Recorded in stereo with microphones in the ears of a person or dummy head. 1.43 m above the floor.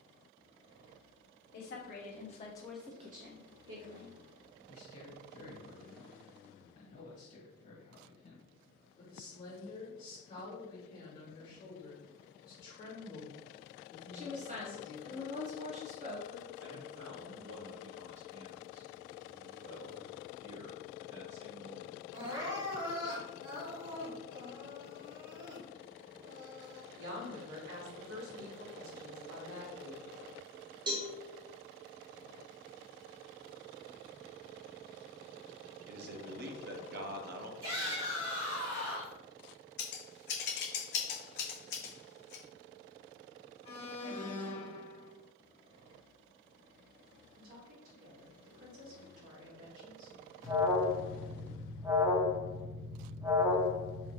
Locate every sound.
1.5 s a woman speaking: 55° left (ahead or behind), 1.3 m; by 4.2 s 75° right (ahead or behind), 1.3 m
4.7 s a man speaking: 45° left (ahead or behind), 1.6 m
9.0 s a woman speaking: 40° left (ahead or behind), 1.4 m
14.1 s a woman speaking: 30° right (ahead or behind), 1.3 m
16.6 s a man speaking: 80° right, 2.0 m
22.1 s crying: 70° right (ahead or behind), 1.3 m
27.0 s a woman speaking: 65° right (ahead or behind), 1.5 m
30.9 s a cowbell: 20° right (ahead or behind), 0.6 m
35.9 s a man speaking: 60° right (ahead or behind), 0.7 m
37.6 s a shout: 60° right (ahead or behind), 1.9 m
39.8 s scissors: 60° left (ahead or behind), 0.7 m
43.6 s an alarm: 40° left (ahead or behind), 1.6 m
47.4 s a woman speaking: 75° right (ahead or behind), 2.0 m
50.4 s an alarm: 10° right (ahead or behind), 0.8 m